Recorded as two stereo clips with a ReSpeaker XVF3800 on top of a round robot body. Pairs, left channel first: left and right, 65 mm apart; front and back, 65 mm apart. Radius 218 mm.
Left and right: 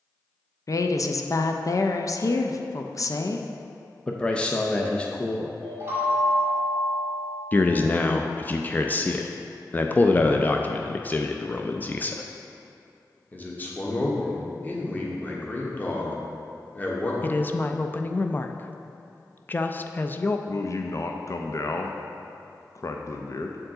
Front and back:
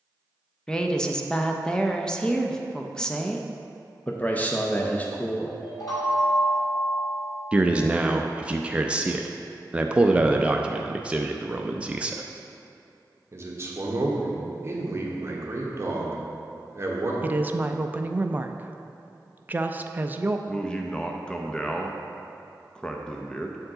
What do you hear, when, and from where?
0.7 s a woman speaking: 75° left, 0.7 m
4.1 s a man speaking: 35° left, 0.8 m
5.6 s a chime: 30° right, 2 m
7.5 s a man speaking: 125° left, 0.6 m
13.3 s a man speaking: 145° left, 1.4 m
17.2 s a woman speaking: 130° left, 0.6 m
20.5 s a man speaking: 75° left, 0.7 m